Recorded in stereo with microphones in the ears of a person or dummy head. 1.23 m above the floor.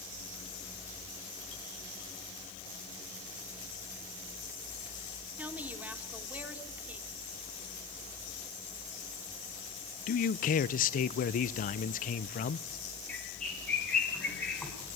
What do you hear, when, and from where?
5.4 s a woman speaking: 10° right (ahead or behind), 3 m
10.1 s a man speaking: 45° left (ahead or behind), 0.6 m
13.1 s a bird: 5° left (ahead or behind), 6 m